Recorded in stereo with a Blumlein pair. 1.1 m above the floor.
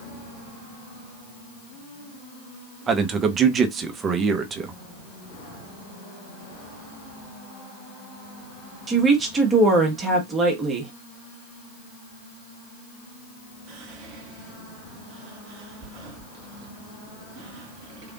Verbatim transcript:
I then took up jiu-jitsu for a year or two. She reached her door and tapped lightly.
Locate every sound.
2.9 s a man speaking: 25° right, 0.8 m
8.9 s a woman speaking: 20° right, 1.5 m
13.7 s whispering: 40° right, 1.8 m